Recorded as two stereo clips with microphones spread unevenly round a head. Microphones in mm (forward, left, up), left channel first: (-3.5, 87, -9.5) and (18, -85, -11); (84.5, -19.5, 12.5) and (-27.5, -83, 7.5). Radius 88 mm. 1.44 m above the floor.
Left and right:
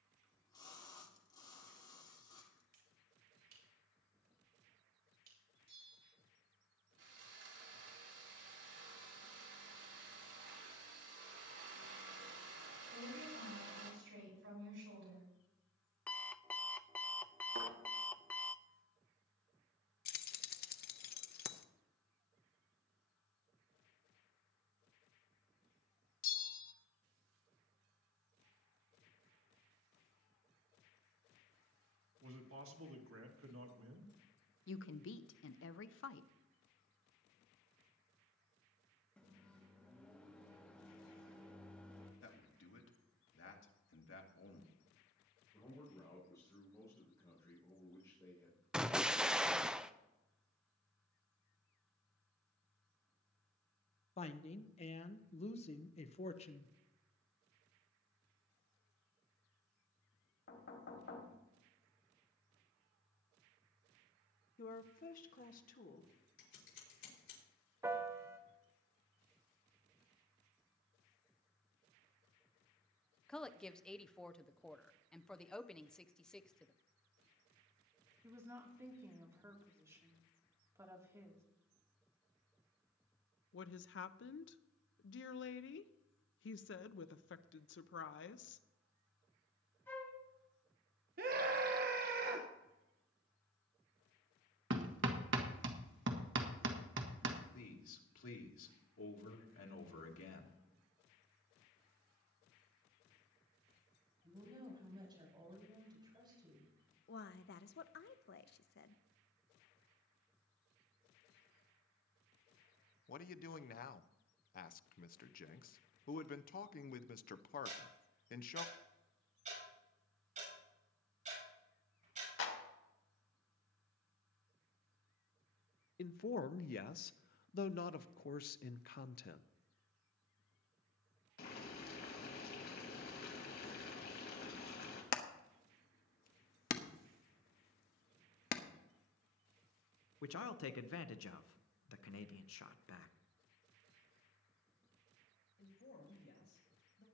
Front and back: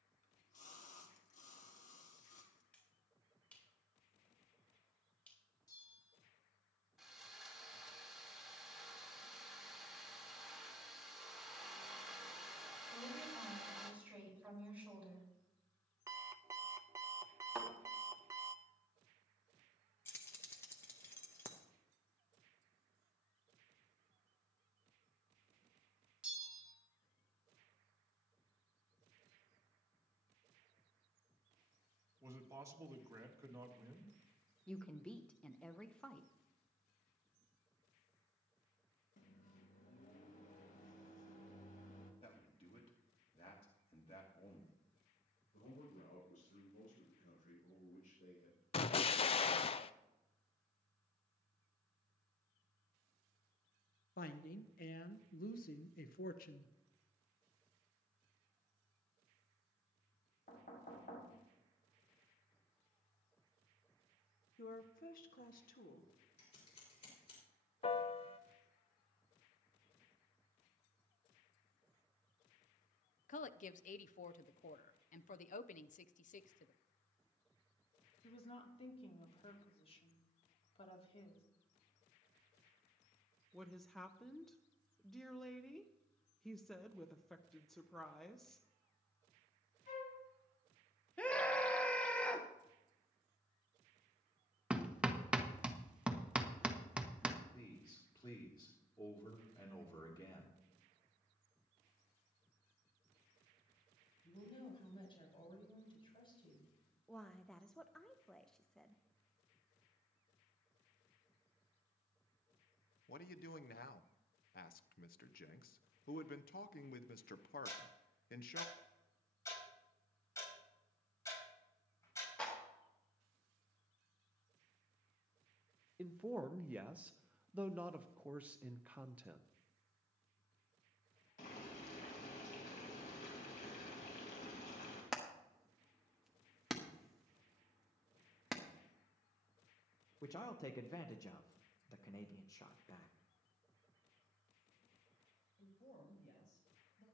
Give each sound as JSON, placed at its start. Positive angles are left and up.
{"t": 0.2, "sound": "a splash", "azimuth_deg": 30, "distance_m": 1.7}
{"t": 2.7, "sound": "a finger snap", "azimuth_deg": -50, "distance_m": 5.0}
{"t": 5.7, "sound": "a bell", "azimuth_deg": -30, "distance_m": 5.5}
{"t": 7.0, "sound": "sawing", "azimuth_deg": -65, "distance_m": 3.5}
{"t": 12.9, "sound": "a woman speaking", "azimuth_deg": -75, "distance_m": 8.5}
{"t": 16.1, "sound": "an alarm clock", "azimuth_deg": 165, "distance_m": 0.5}
{"t": 17.6, "sound": "a thud", "azimuth_deg": -65, "distance_m": 4.5}
{"t": 20.1, "sound": "keys jangling", "azimuth_deg": 100, "distance_m": 0.8}
{"t": 26.2, "sound": "a bell", "azimuth_deg": 125, "distance_m": 1.2}
{"t": 32.2, "sound": "a man speaking", "azimuth_deg": -85, "distance_m": 2.0}
{"t": 34.7, "sound": "a woman speaking", "azimuth_deg": 115, "distance_m": 0.7}
{"t": 39.2, "sound": "a microwave", "azimuth_deg": 15, "distance_m": 2.0}
{"t": 42.2, "sound": "a man speaking", "azimuth_deg": 90, "distance_m": 2.0}
{"t": 45.5, "sound": "a man speaking", "azimuth_deg": 25, "distance_m": 5.5}
{"t": 48.7, "sound": "an explosion", "azimuth_deg": 0, "distance_m": 0.5}
{"t": 54.2, "sound": "a woman speaking", "azimuth_deg": 45, "distance_m": 0.9}
{"t": 60.5, "sound": "knocking", "azimuth_deg": 75, "distance_m": 5.0}
{"t": 64.6, "sound": "a woman speaking", "azimuth_deg": 55, "distance_m": 1.5}
{"t": 66.4, "sound": "scissors", "azimuth_deg": 85, "distance_m": 5.0}
{"t": 67.8, "sound": "a piano", "azimuth_deg": -10, "distance_m": 0.9}
{"t": 73.3, "sound": "a woman speaking", "azimuth_deg": 10, "distance_m": 0.6}
{"t": 78.2, "sound": "a woman speaking", "azimuth_deg": -10, "distance_m": 2.5}
{"t": 83.5, "sound": "a woman speaking", "azimuth_deg": 120, "distance_m": 0.5}
{"t": 89.9, "sound": "a flute", "azimuth_deg": 20, "distance_m": 3.0}
{"t": 91.2, "sound": "a scream", "azimuth_deg": -50, "distance_m": 1.2}
{"t": 94.7, "sound": "hammering", "azimuth_deg": -70, "distance_m": 1.6}
{"t": 97.5, "sound": "a man speaking", "azimuth_deg": 95, "distance_m": 2.5}
{"t": 104.2, "sound": "a woman speaking", "azimuth_deg": -20, "distance_m": 7.5}
{"t": 107.1, "sound": "a woman speaking", "azimuth_deg": 115, "distance_m": 0.7}
{"t": 113.1, "sound": "a man speaking", "azimuth_deg": 55, "distance_m": 0.5}
{"t": 117.7, "sound": "ticking", "azimuth_deg": -35, "distance_m": 6.5}
{"t": 122.4, "sound": "a clap", "azimuth_deg": 110, "distance_m": 2.0}
{"t": 126.0, "sound": "a man speaking", "azimuth_deg": 130, "distance_m": 0.5}
{"t": 131.4, "sound": "boiling", "azimuth_deg": 70, "distance_m": 3.0}
{"t": 135.1, "sound": "hammering", "azimuth_deg": 120, "distance_m": 1.1}
{"t": 140.2, "sound": "a man speaking", "azimuth_deg": 100, "distance_m": 0.6}
{"t": 145.6, "sound": "a man speaking", "azimuth_deg": 70, "distance_m": 8.0}